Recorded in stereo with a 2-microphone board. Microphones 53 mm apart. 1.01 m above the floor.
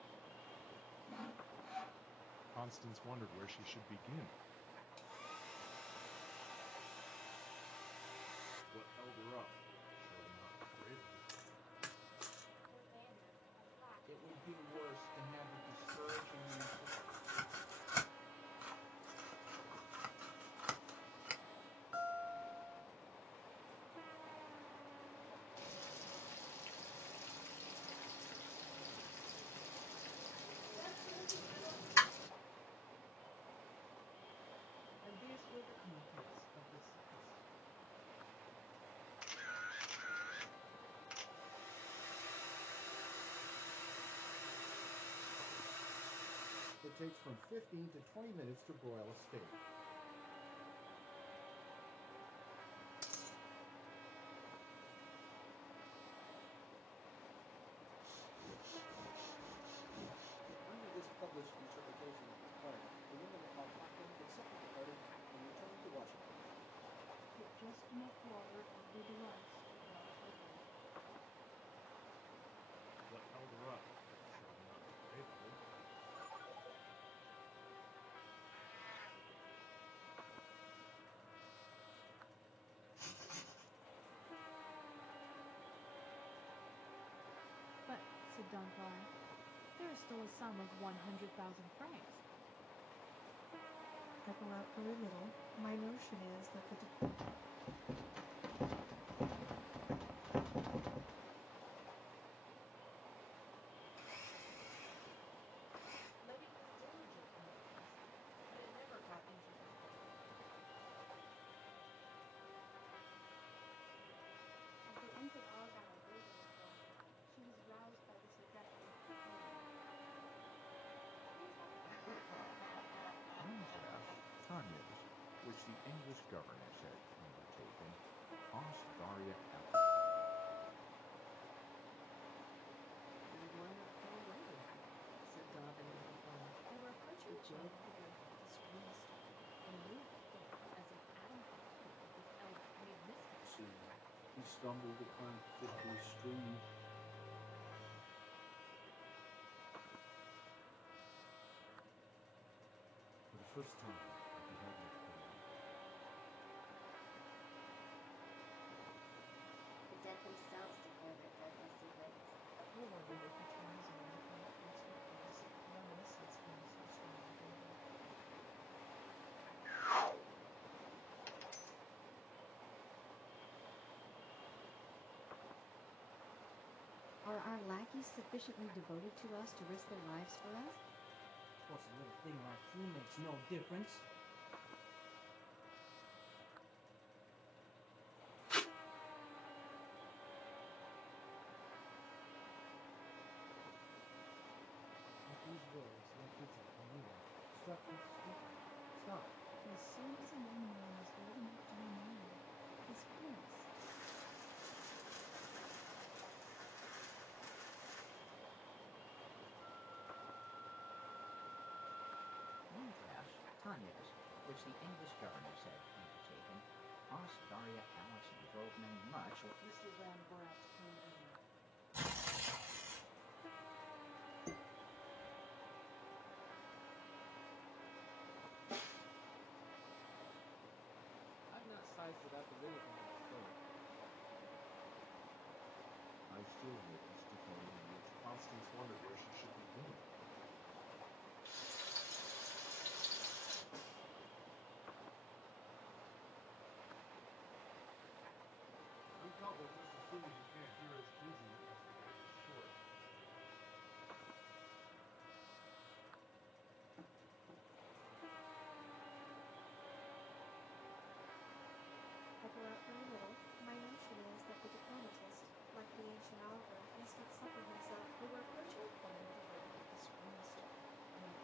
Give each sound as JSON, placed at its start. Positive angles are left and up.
{"t": 1.1, "sound": "sawing", "side_deg": 15, "distance_m": 0.7}
{"t": 2.5, "sound": "a man speaking", "side_deg": -5, "distance_m": 0.5}
{"t": 5.0, "sound": "a hair dryer", "side_deg": 15, "distance_m": 0.7}
{"t": 8.7, "sound": "a man speaking", "side_deg": 15, "distance_m": 0.8}
{"t": 11.3, "sound": "a dropped coin", "side_deg": -20, "distance_m": 1.0}
{"t": 12.7, "sound": "a woman speaking", "side_deg": 70, "distance_m": 2.5}
{"t": 14.1, "sound": "a woman speaking", "side_deg": -65, "distance_m": 1.0}
{"t": 15.9, "sound": "scissors", "side_deg": 75, "distance_m": 2.5}
{"t": 18.6, "sound": "scissors", "side_deg": -30, "distance_m": 0.8}
{"t": 21.9, "sound": "a guitar", "side_deg": -25, "distance_m": 1.9}
{"t": 25.6, "sound": "frying", "side_deg": 50, "distance_m": 0.6}
{"t": 31.3, "sound": "a pop", "side_deg": 65, "distance_m": 1.2}
{"t": 35.0, "sound": "a woman speaking", "side_deg": 55, "distance_m": 2.0}
{"t": 39.2, "sound": "a camera shutter", "side_deg": -20, "distance_m": 0.7}
{"t": 41.3, "sound": "a hair dryer", "side_deg": 70, "distance_m": 2.5}
{"t": 46.8, "sound": "a man speaking", "side_deg": -45, "distance_m": 1.0}
{"t": 53.0, "sound": "a dropped coin", "side_deg": -45, "distance_m": 0.6}
{"t": 58.0, "sound": "breathing", "side_deg": -60, "distance_m": 0.9}
{"t": 60.7, "sound": "a man speaking", "side_deg": 70, "distance_m": 2.0}
{"t": 67.4, "sound": "a woman speaking", "side_deg": 55, "distance_m": 1.2}
{"t": 73.1, "sound": "a man speaking", "side_deg": 5, "distance_m": 0.6}
{"t": 76.2, "sound": "a ringtone", "side_deg": -45, "distance_m": 0.8}
{"t": 78.5, "sound": "a cat meowing", "side_deg": 50, "distance_m": 1.6}
{"t": 83.0, "sound": "writing", "side_deg": 70, "distance_m": 2.5}
{"t": 87.9, "sound": "a woman speaking", "side_deg": -35, "distance_m": 0.5}
{"t": 94.2, "sound": "a woman speaking", "side_deg": 60, "distance_m": 1.0}
{"t": 97.0, "sound": "a rattle", "side_deg": -15, "distance_m": 0.6}
{"t": 103.9, "sound": "a blender", "side_deg": 85, "distance_m": 2.0}
{"t": 106.2, "sound": "a woman speaking", "side_deg": 60, "distance_m": 2.5}
{"t": 114.8, "sound": "a woman speaking", "side_deg": 45, "distance_m": 1.5}
{"t": 121.8, "sound": "laughter", "side_deg": 70, "distance_m": 1.8}
{"t": 123.4, "sound": "a man speaking", "side_deg": 60, "distance_m": 0.5}
{"t": 129.7, "sound": "a guitar", "side_deg": -45, "distance_m": 1.3}
{"t": 133.3, "sound": "a woman speaking", "side_deg": 20, "distance_m": 1.3}
{"t": 136.7, "sound": "a woman speaking", "side_deg": 5, "distance_m": 0.9}
{"t": 143.4, "sound": "a man speaking", "side_deg": 75, "distance_m": 1.8}
{"t": 145.6, "sound": "a microwave", "side_deg": 85, "distance_m": 2.0}
{"t": 153.3, "sound": "a man speaking", "side_deg": 40, "distance_m": 1.0}
{"t": 159.9, "sound": "a woman speaking", "side_deg": 55, "distance_m": 1.3}
{"t": 162.7, "sound": "a woman speaking", "side_deg": 50, "distance_m": 1.5}
{"t": 169.7, "sound": "a whoosh", "side_deg": 50, "distance_m": 1.1}
{"t": 171.3, "sound": "a dropped coin", "side_deg": 45, "distance_m": 0.9}
{"t": 177.2, "sound": "a woman speaking", "side_deg": 20, "distance_m": 0.7}
{"t": 181.7, "sound": "a man speaking", "side_deg": -10, "distance_m": 1.2}
{"t": 188.5, "sound": "tape being pulled", "side_deg": 15, "distance_m": 0.5}
{"t": 195.3, "sound": "a man speaking", "side_deg": 40, "distance_m": 0.7}
{"t": 199.6, "sound": "a woman speaking", "side_deg": 40, "distance_m": 0.8}
{"t": 203.8, "sound": "crumpling", "side_deg": 65, "distance_m": 1.6}
{"t": 209.6, "sound": "a flute", "side_deg": 60, "distance_m": 2.5}
{"t": 212.7, "sound": "a man speaking", "side_deg": 15, "distance_m": 1.2}
{"t": 219.6, "sound": "a woman speaking", "side_deg": 60, "distance_m": 2.0}
{"t": 221.9, "sound": "tearing paper", "side_deg": -50, "distance_m": 1.5}
{"t": 224.5, "sound": "dishes clattering", "side_deg": -10, "distance_m": 1.2}
{"t": 228.7, "sound": "a snare drum", "side_deg": -55, "distance_m": 1.0}
{"t": 231.5, "sound": "a man speaking", "side_deg": 60, "distance_m": 0.8}
{"t": 236.3, "sound": "a man speaking", "side_deg": -60, "distance_m": 0.6}
{"t": 238.2, "sound": "a man speaking", "side_deg": 60, "distance_m": 1.7}
{"t": 241.4, "sound": "frying", "side_deg": 70, "distance_m": 2.0}
{"t": 243.7, "sound": "a snare drum", "side_deg": 70, "distance_m": 1.4}
{"t": 249.2, "sound": "a man speaking", "side_deg": 30, "distance_m": 1.4}
{"t": 250.8, "sound": "a man speaking", "side_deg": 50, "distance_m": 2.0}
{"t": 257.0, "sound": "tapping", "side_deg": -40, "distance_m": 1.4}
{"t": 262.4, "sound": "a woman speaking", "side_deg": 70, "distance_m": 1.7}
{"t": 268.2, "sound": "a woman speaking", "side_deg": 5, "distance_m": 1.5}